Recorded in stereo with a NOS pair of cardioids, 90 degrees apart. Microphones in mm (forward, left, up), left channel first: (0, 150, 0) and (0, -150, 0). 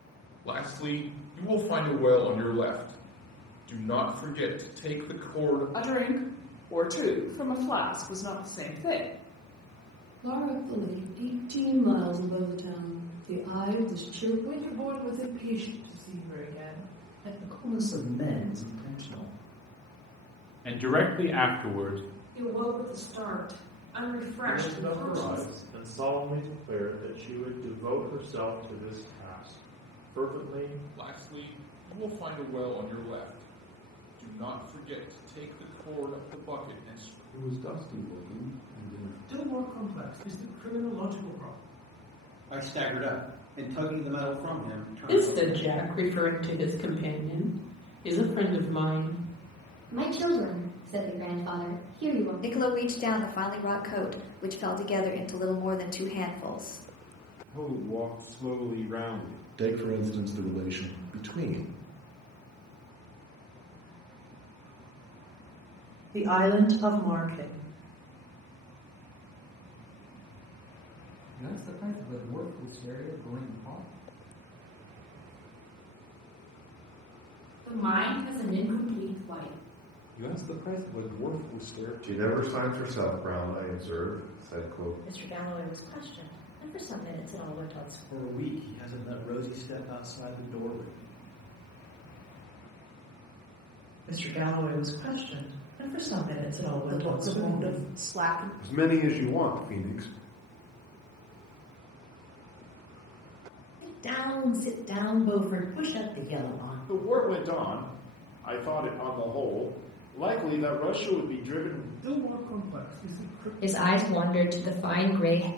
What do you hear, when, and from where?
0.5 s a man speaking: 35° left, 0.7 m
5.7 s a woman speaking: 15° left, 0.6 m
10.2 s a woman speaking: 55° right, 1.0 m
14.4 s a woman speaking: 65° right, 0.7 m
17.4 s a man speaking: 10° left, 0.8 m
20.6 s a man speaking: 5° left, 0.5 m
22.4 s a woman speaking: 65° right, 1.3 m
24.5 s a man speaking: 50° right, 0.6 m
31.0 s a man speaking: 20° right, 0.5 m
37.3 s a man speaking: 15° left, 0.7 m
39.3 s a man speaking: 5° left, 1.2 m
42.5 s a man speaking: 25° right, 0.8 m
45.1 s a woman speaking: 20° left, 0.9 m
49.9 s a woman speaking: 55° right, 0.9 m
52.4 s a woman speaking: 30° left, 0.5 m
57.5 s a man speaking: 10° right, 1.3 m
59.6 s a man speaking: 35° right, 0.6 m
66.1 s a woman speaking: 10° right, 0.8 m
71.4 s a man speaking: 5° right, 1.3 m
77.7 s a woman speaking: 15° right, 1.2 m
80.2 s a man speaking: 30° left, 0.6 m
82.0 s a man speaking: 60° right, 0.9 m
85.0 s a woman speaking: 15° left, 0.8 m
88.1 s a man speaking: 50° left, 0.8 m
94.1 s a woman speaking: 30° right, 1.0 m
96.9 s a woman speaking: 25° right, 0.5 m
98.6 s a man speaking: 30° left, 0.6 m
103.8 s a woman speaking: 25° left, 0.8 m
106.9 s a man speaking: 20° left, 0.5 m
112.0 s a man speaking: 55° right, 0.6 m
113.6 s a woman speaking: 35° left, 0.7 m